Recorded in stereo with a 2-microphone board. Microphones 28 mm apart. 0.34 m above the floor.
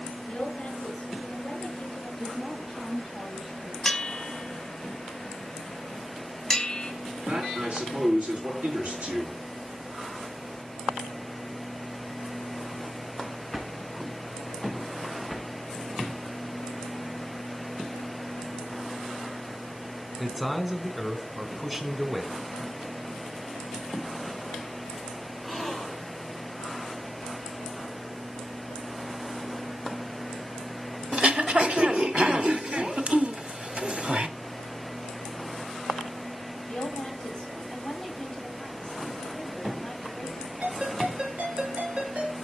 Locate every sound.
0.3 s a woman speaking: 35° left (ahead or behind), 4.5 m
2.2 s a woman speaking: 30° right (ahead or behind), 2 m
3.9 s a bell: 20° left (ahead or behind), 1.1 m
7.2 s a man speaking: 65° right (ahead or behind), 4.5 m
13.5 s a drawer: 35° right (ahead or behind), 1.8 m
20.2 s a man speaking: 20° right (ahead or behind), 1.4 m
25.4 s a gasp: centre (ahead or behind), 4.5 m
31.1 s throat clearing: 50° right (ahead or behind), 0.7 m
36.7 s a woman speaking: 25° left (ahead or behind), 2.5 m
40.6 s a ringtone: 60° right (ahead or behind), 3.5 m